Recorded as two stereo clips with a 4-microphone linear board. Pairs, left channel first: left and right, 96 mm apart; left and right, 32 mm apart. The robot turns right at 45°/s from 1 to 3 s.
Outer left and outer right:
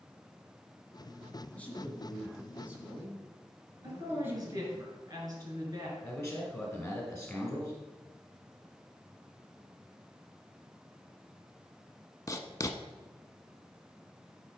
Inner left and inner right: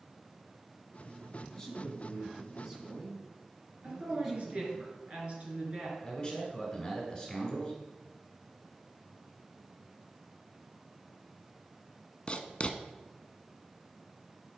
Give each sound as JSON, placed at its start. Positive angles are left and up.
{"t": 1.5, "sound": "a man speaking", "azimuth_deg": 150, "distance_m": 1.9}
{"t": 3.8, "sound": "a woman speaking", "side_deg": -40, "distance_m": 3.0}
{"t": 6.0, "sound": "a man speaking", "side_deg": 10, "distance_m": 1.5}
{"t": 12.3, "sound": "writing", "side_deg": 35, "distance_m": 0.6}